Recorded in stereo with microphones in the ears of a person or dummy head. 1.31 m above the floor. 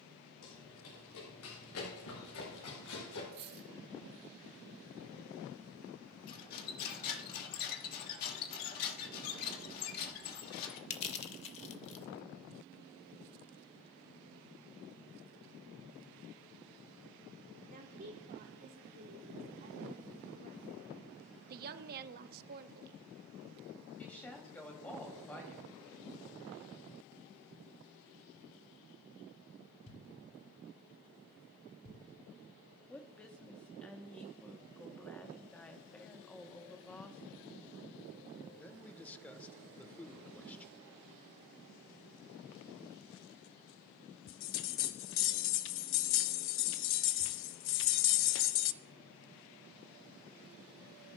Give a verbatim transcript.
Scornfully. You shan't go at all if I knew. What business and ye would go glad and die fair all over Boston? Then we discussed the food question.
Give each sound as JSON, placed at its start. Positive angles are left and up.
{"t": 0.4, "sound": "running footsteps", "side_deg": 75, "distance_m": 6.5}
{"t": 3.3, "sound": "a dropped coin", "side_deg": -65, "distance_m": 4.0}
{"t": 6.3, "sound": "cutlery clinking", "side_deg": 50, "distance_m": 1.7}
{"t": 10.9, "sound": "crushing", "side_deg": 35, "distance_m": 1.5}
{"t": 17.7, "sound": "a woman speaking", "side_deg": -40, "distance_m": 1.2}
{"t": 21.5, "sound": "a woman speaking", "side_deg": -50, "distance_m": 0.8}
{"t": 24.0, "sound": "a woman speaking", "side_deg": 10, "distance_m": 2.5}
{"t": 29.9, "sound": "a thud", "side_deg": 50, "distance_m": 6.5}
{"t": 32.9, "sound": "a woman speaking", "side_deg": 5, "distance_m": 1.0}
{"t": 38.5, "sound": "a man speaking", "side_deg": 10, "distance_m": 1.2}
{"t": 44.3, "sound": "a bell", "side_deg": 60, "distance_m": 0.7}